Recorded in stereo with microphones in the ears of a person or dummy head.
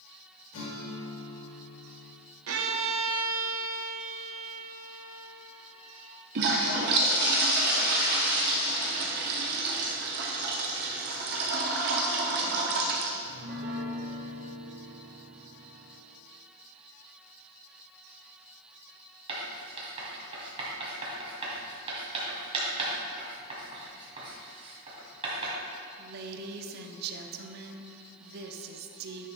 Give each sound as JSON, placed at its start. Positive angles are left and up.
{"t": 0.5, "sound": "a guitar", "side_deg": 70, "distance_m": 1.9}
{"t": 2.5, "sound": "a violin", "side_deg": -75, "distance_m": 0.7}
{"t": 6.3, "sound": "a toilet flushing", "side_deg": -50, "distance_m": 0.9}
{"t": 13.2, "sound": "a piano", "side_deg": -50, "distance_m": 0.9}
{"t": 19.3, "sound": "writing", "side_deg": -35, "distance_m": 1.9}
{"t": 26.0, "sound": "a woman speaking", "side_deg": -55, "distance_m": 0.6}